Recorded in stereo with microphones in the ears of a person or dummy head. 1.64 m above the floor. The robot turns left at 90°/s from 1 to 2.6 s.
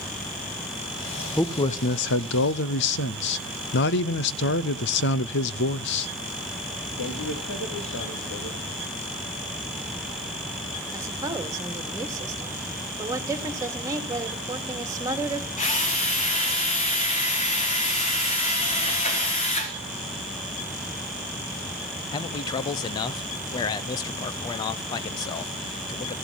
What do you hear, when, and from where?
1.4 s a man speaking: 175° left, 0.7 m; by 6.1 s 65° left, 0.7 m
7.0 s a man speaking: 80° left, 3 m
10.9 s a woman speaking: 20° right (ahead or behind), 2 m
15.6 s a drill: 35° left (ahead or behind), 3 m
22.1 s a man speaking: 25° left (ahead or behind), 0.6 m